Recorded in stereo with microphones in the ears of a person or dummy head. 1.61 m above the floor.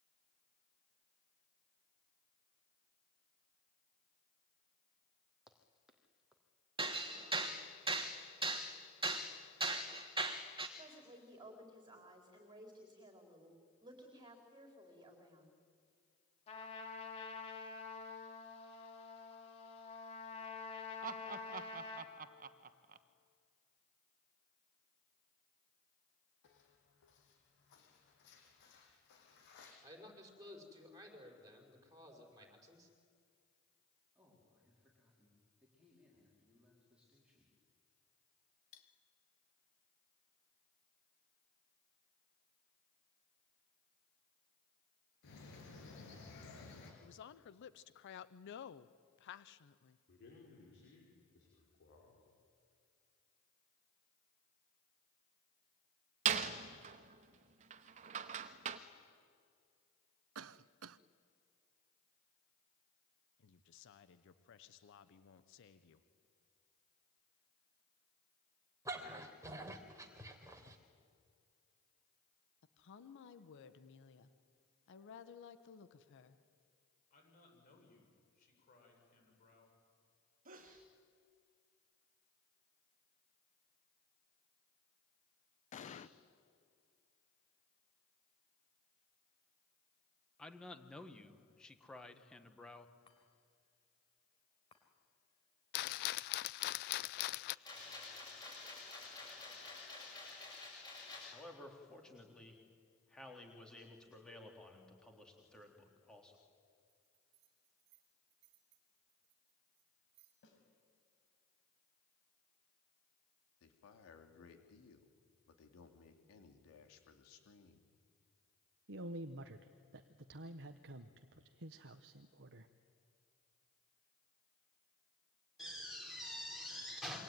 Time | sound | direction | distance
5.5 | running footsteps | 5° right (ahead or behind) | 3 m
6.8 | hammering | 25° right (ahead or behind) | 1.5 m
10.8 | a woman speaking | 25° right (ahead or behind) | 4.5 m
16.5 | a trumpet | 35° left (ahead or behind) | 4 m
21.0 | laughter | 50° right (ahead or behind) | 1.5 m
26.4 | footsteps | 60° left (ahead or behind) | 3.5 m
29.8 | a man speaking | 20° right (ahead or behind) | 5.5 m
34.1 | a man speaking | 5° right (ahead or behind) | 4.5 m
38.7 | cutlery clinking | 40° left (ahead or behind) | 2 m
45.2 | a bird | 60° left (ahead or behind) | 5 m
47.0 | a woman speaking | 60° left (ahead or behind) | 0.9 m
50.1 | a man speaking | 60° left (ahead or behind) | 5 m
56.2 | a door slam | 45° right (ahead or behind) | 1.2 m
60.4 | a cough | 80° right | 0.7 m
63.4 | a man speaking | 65° left (ahead or behind) | 1.3 m
68.8 | a dog barking | 20° right (ahead or behind) | 2.5 m
72.6 | a woman speaking | 70° left (ahead or behind) | 1.5 m
77.1 | a man speaking | 45° left (ahead or behind) | 8 m
80.5 | a sneeze | 45° right (ahead or behind) | 2.5 m
85.7 | an explosion | 35° left (ahead or behind) | 0.9 m
90.4 | a man speaking | 5° left (ahead or behind) | 1.7 m
93.1 | a chime | 25° left (ahead or behind) | 3 m
95.7 | a rattle | 55° left (ahead or behind) | 0.6 m
97.7 | a rattle | 20° left (ahead or behind) | 9 m
101.3 | a man speaking | 5° left (ahead or behind) | 3.5 m
106.9 | a bell | 35° right (ahead or behind) | 1.1 m
110.4 | a snare drum | 70° left (ahead or behind) | 6 m
113.6 | a man speaking | 80° left | 3 m
118.9 | a man speaking | 65° right (ahead or behind) | 0.9 m
125.6 | a door slam | centre (ahead or behind) | 4.5 m